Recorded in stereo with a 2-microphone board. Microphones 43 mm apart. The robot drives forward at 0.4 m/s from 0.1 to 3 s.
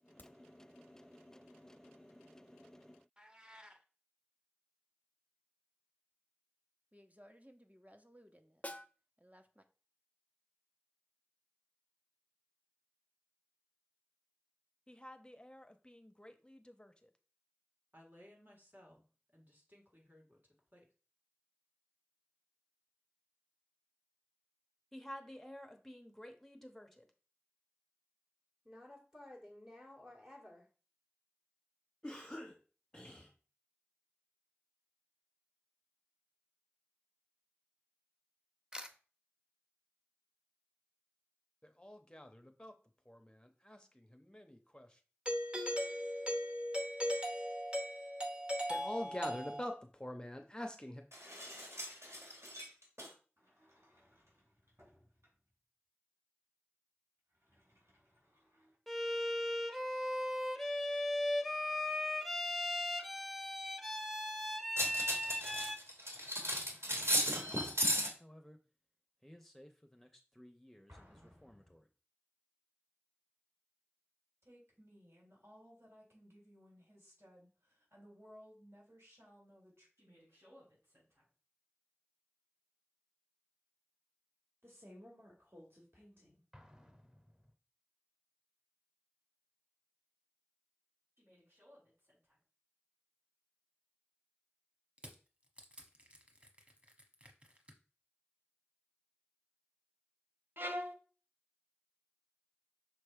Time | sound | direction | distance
0.2 | a crack | 45° left (ahead or behind) | 0.8 m
3.2 | a cat meowing | 20° right (ahead or behind) | 0.7 m
6.9 | a woman speaking | 35° right (ahead or behind) | 0.8 m
8.6 | a snare drum | 35° left (ahead or behind) | 0.5 m
14.9 | a woman speaking | 20° left (ahead or behind) | 0.5 m
17.9 | a woman speaking | 45° right (ahead or behind) | 2 m
24.9 | a woman speaking | 5° left (ahead or behind) | 1.0 m
28.6 | a woman speaking | 20° right (ahead or behind) | 2 m
32.0 | a cough | 10° left (ahead or behind) | 1.6 m
38.7 | a camera shutter | 15° right (ahead or behind) | 0.6 m
41.6 | a man speaking | 20° left (ahead or behind) | 0.8 m
45.2 | a doorbell | 25° right (ahead or behind) | 1.0 m
48.7 | a man speaking | 15° left (ahead or behind) | 0.6 m
51.1 | dishes clattering | 85° right | 2 m
53.4 | a sliding door | 75° right (ahead or behind) | 3.5 m
58.9 | a violin | centre (ahead or behind) | 0.5 m
64.8 | cutlery clinking | 75° right (ahead or behind) | 1.5 m
68.2 | a man speaking | 10° left (ahead or behind) | 0.5 m
70.9 | an explosion | 75° right (ahead or behind) | 3.5 m
74.4 | a woman speaking | 70° right (ahead or behind) | 4 m
80.0 | a woman speaking | 70° right (ahead or behind) | 4.5 m
84.6 | a woman speaking | 60° right (ahead or behind) | 2 m
86.5 | an explosion | 15° right (ahead or behind) | 0.8 m
91.2 | a woman speaking | 60° right (ahead or behind) | 4.5 m
95.0 | crushing | 25° right (ahead or behind) | 1.1 m
100.6 | a violin | 55° right (ahead or behind) | 0.7 m